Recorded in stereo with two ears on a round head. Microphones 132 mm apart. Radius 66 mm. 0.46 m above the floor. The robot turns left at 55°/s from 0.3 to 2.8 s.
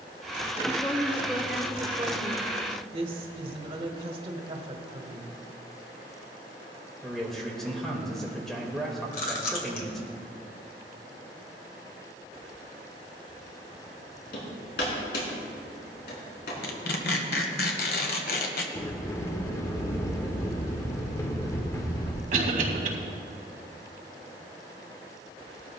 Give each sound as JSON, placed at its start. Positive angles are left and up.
{"t": 0.7, "sound": "a woman speaking", "azimuth_deg": 35, "distance_m": 1.0}
{"t": 2.9, "sound": "a woman speaking", "side_deg": -40, "distance_m": 1.7}
{"t": 7.0, "sound": "a man speaking", "side_deg": 5, "distance_m": 2.0}
{"t": 9.1, "sound": "chewing", "side_deg": 60, "distance_m": 2.0}
{"t": 14.3, "sound": "hammering", "side_deg": 75, "distance_m": 5.0}
{"t": 16.6, "sound": "tearing paper", "side_deg": 70, "distance_m": 1.7}
{"t": 18.8, "sound": "a sliding door", "side_deg": 20, "distance_m": 1.2}
{"t": 22.3, "sound": "a cough", "side_deg": -55, "distance_m": 3.5}